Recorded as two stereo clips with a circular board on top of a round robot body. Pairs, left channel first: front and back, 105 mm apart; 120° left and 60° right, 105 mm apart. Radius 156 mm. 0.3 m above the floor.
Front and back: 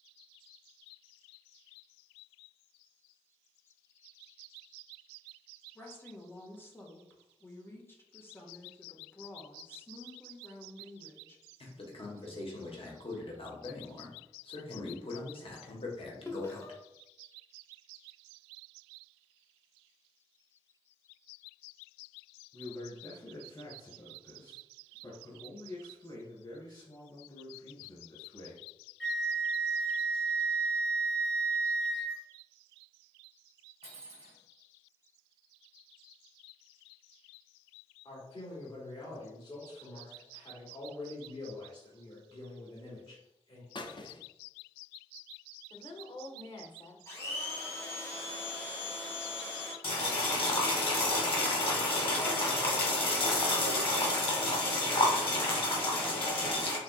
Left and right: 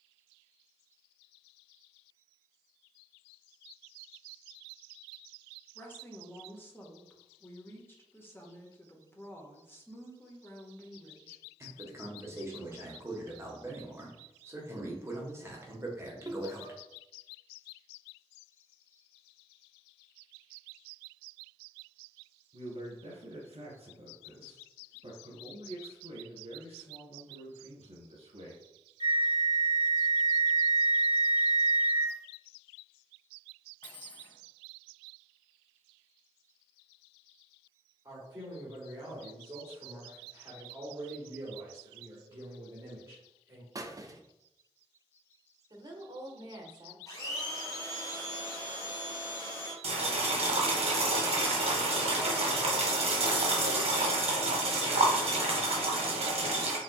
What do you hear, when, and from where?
5.8 s a woman speaking: 60° left, 1.5 m
11.6 s a man speaking: straight ahead, 1.4 m
16.2 s laughter: 45° right, 1.0 m
22.5 s a man speaking: 40° right, 1.9 m
29.0 s a flute: 85° left, 1.2 m
33.8 s cutlery clinking: 165° left, 2 m
38.0 s a man speaking: 10° right, 2 m
43.8 s a squeak: 15° right, 0.7 m
45.7 s a woman speaking: 25° right, 1.5 m
47.1 s a blender: 65° left, 1.8 m
49.8 s boiling: 35° right, 1.5 m